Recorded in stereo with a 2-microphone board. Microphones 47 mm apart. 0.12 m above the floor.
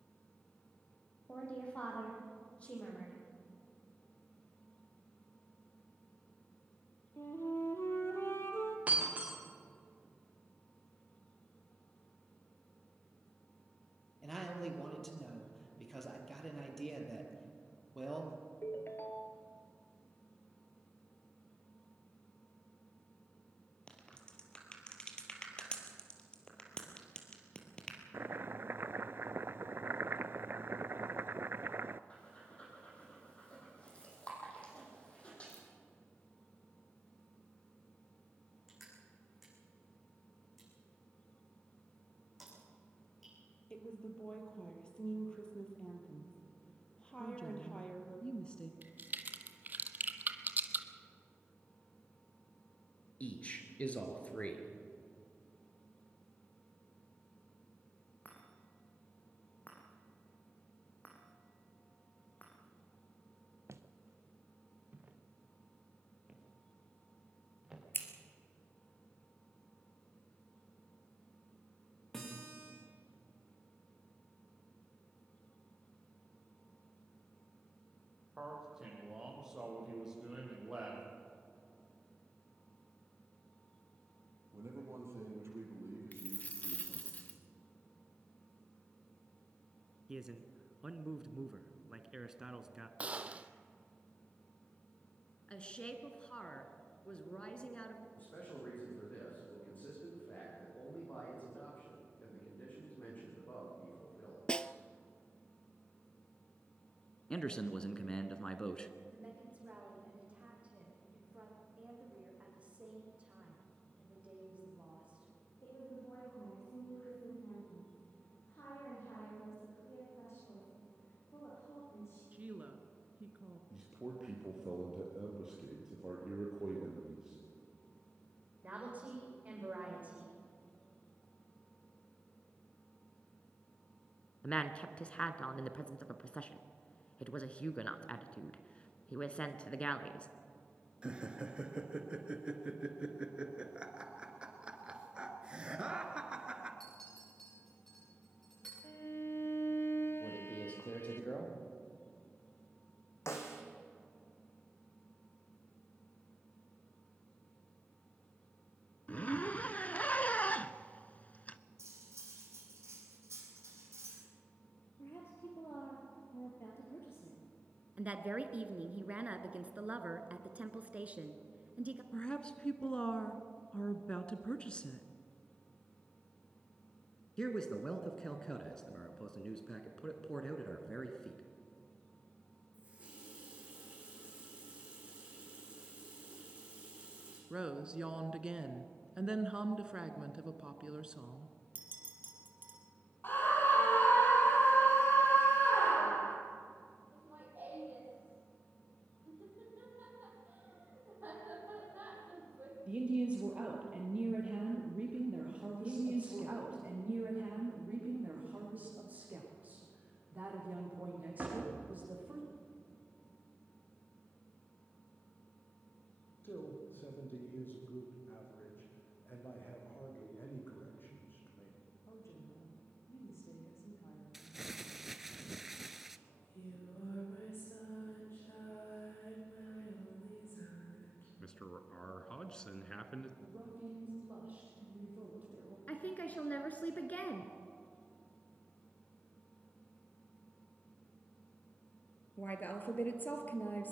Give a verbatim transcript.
Poor dear father, she murmured. And I only wanted to know because I got an idea that, well, it was the boy choir singing Christmas anthems. Higher oh, and higher. You missed it. Each is all three. Park came along, saw what he was doing, and left. Whenever one thing which we believe is used to prove something. He is an unmoved mover, like Aristotle's God. A shape of horror was rising out of... The special reason for this will consist in the fact that only by its adoption can the conditions mentioned above be fulfilled. Anderson was in command of my boat. The Meccans rallied and attacked him in front and the rear at the same time, and the day was lost. It was the boy choir singing Christmas anthems. Higher and higher was the clear threshold, full of hope and Sheila, he called. These poor people fell into ambuscades of our Iroquois enemies. Novelty and variety. The man kept his hat on in the presence of a procession. It was a Huguenot attitude. He was sent to the galleys. Would it be as clear to the girl? Perhaps people are more about to purchase it. And that very evening he ran up against the lover at the temple station, and he got... Perhaps people are are about to purchase it. Here was the wealth of Calcutta, as the Mariposa news packet put it, poured out at our very feet. Rose yawned again, and then hummed a fragment of a popular song. The Indians were out and near at hand reaping their harvest. The Indians were out and near at hand reaping their harvest of scalps. That of young Poindexter was the first. Still, seventy is a good average, and I have hardly any corrections to make. Oh, General, you mistake us entirely. You are my sunshine, my only sun. Mister R. Hodgson happened. The ruffians flushed and revoked their own. I think I shall never sleep again. Why, the alphabet itself connives.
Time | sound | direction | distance
1.3 | a woman speaking | 25° left (ahead or behind) | 6.5 m
7.2 | a flute | 60° left (ahead or behind) | 1.9 m
8.9 | breaking glass | 30° right (ahead or behind) | 6.5 m
14.2 | a man speaking | 5° left (ahead or behind) | 3.5 m
18.6 | a ringtone | 55° left (ahead or behind) | 1.4 m
23.9 | a crack | 20° left (ahead or behind) | 2.5 m
28.1 | chopping | 55° right (ahead or behind) | 0.5 m
32.1 | breathing | 25° left (ahead or behind) | 6.5 m
38.7 | crushing | centre (ahead or behind) | 8.5 m
43.7 | a woman speaking | 20° left (ahead or behind) | 3 m
47.2 | a woman speaking | 20° left (ahead or behind) | 1.3 m
48.8 | a crack | 40° right (ahead or behind) | 1.1 m
53.2 | a man speaking | 30° left (ahead or behind) | 2.5 m
58.2 | a chime | 35° left (ahead or behind) | 4 m
63.7 | footsteps | 75° right (ahead or behind) | 1.2 m
67.9 | scissors | 50° left (ahead or behind) | 2.5 m
72.1 | a guitar | 10° left (ahead or behind) | 5.5 m
78.4 | a man speaking | 10° right (ahead or behind) | 5.5 m
84.5 | a man speaking | 70° right (ahead or behind) | 4.5 m
86.1 | a dropped coin | 35° left (ahead or behind) | 1.7 m
90.1 | a man speaking | 10° right (ahead or behind) | 1.1 m
93.0 | a gunshot | 30° right (ahead or behind) | 0.9 m
95.5 | a woman speaking | 25° left (ahead or behind) | 1.7 m
98.2 | a man speaking | 40° left (ahead or behind) | 9.5 m
104.5 | a snare drum | 20° left (ahead or behind) | 0.6 m
107.3 | a man speaking | 20° left (ahead or behind) | 1.2 m
109.1 | a woman speaking | 30° right (ahead or behind) | 7 m
115.6 | a woman speaking | 80° left | 7.5 m
122.3 | a woman speaking | 35° right (ahead or behind) | 1.7 m
123.7 | a man speaking | 15° right (ahead or behind) | 2.5 m
128.6 | a woman speaking | 35° right (ahead or behind) | 8 m
134.4 | a woman speaking | 25° left (ahead or behind) | 1.1 m
141.0 | laughter | 20° right (ahead or behind) | 2 m
146.8 | a clink | 10° left (ahead or behind) | 10 m
148.8 | a violin | 60° left (ahead or behind) | 0.6 m
150.2 | a man speaking | 30° left (ahead or behind) | 5 m
153.3 | a snare drum | 75° left (ahead or behind) | 3 m
159.1 | a zipper | 35° left (ahead or behind) | 0.5 m
161.8 | cutlery clinking | 75° right (ahead or behind) | 3 m
165.0 | a woman speaking | 55° left (ahead or behind) | 3 m
168.0 | a woman speaking | 30° right (ahead or behind) | 1.5 m
172.1 | a woman speaking | 20° left (ahead or behind) | 1.1 m
177.4 | a man speaking | 15° left (ahead or behind) | 1.5 m
182.7 | a running tap | 30° right (ahead or behind) | 5 m
187.5 | a woman speaking | 20° right (ahead or behind) | 1.2 m
191.8 | a clink | 40° right (ahead or behind) | 2.5 m
193.2 | a scream | 45° left (ahead or behind) | 3.5 m
197.1 | laughter | 40° right (ahead or behind) | 5.5 m
202.9 | a woman speaking | 25° right (ahead or behind) | 2.5 m
205.8 | a woman speaking | 35° right (ahead or behind) | 8 m
211.4 | a door slam | 20° right (ahead or behind) | 5.5 m
216.4 | a man speaking | 45° left (ahead or behind) | 5 m
222.1 | a woman speaking | 80° left | 7 m
224.3 | crumpling | 5° right (ahead or behind) | 0.9 m
226.3 | singing | 60° left (ahead or behind) | 6.5 m
231.4 | a man speaking | 15° left (ahead or behind) | 1.4 m
233.4 | a woman speaking | 40° right (ahead or behind) | 5 m
235.9 | a woman speaking | 35° left (ahead or behind) | 1.3 m
242.4 | a woman speaking | 40° left (ahead or behind) | 2.5 m